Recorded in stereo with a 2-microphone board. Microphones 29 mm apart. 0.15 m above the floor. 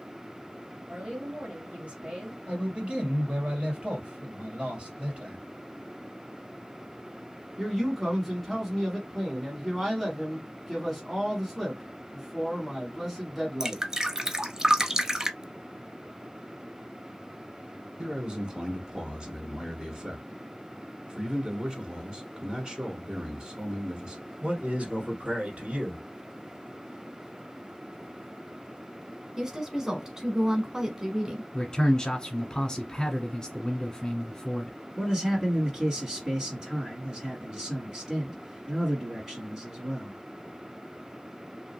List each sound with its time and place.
0.9 s a woman speaking: 35° right (ahead or behind), 3 m
2.5 s a man speaking: 40° right (ahead or behind), 2.5 m
7.6 s a man speaking: centre (ahead or behind), 1.8 m
13.6 s dripping: 20° right (ahead or behind), 0.6 m
18.0 s a man speaking: 25° right (ahead or behind), 1.7 m
24.4 s a man speaking: 40° right (ahead or behind), 2.5 m
29.4 s a woman speaking: 15° right (ahead or behind), 1.0 m
31.5 s a man speaking: 30° left (ahead or behind), 1.3 m
35.0 s a man speaking: 20° right (ahead or behind), 2.5 m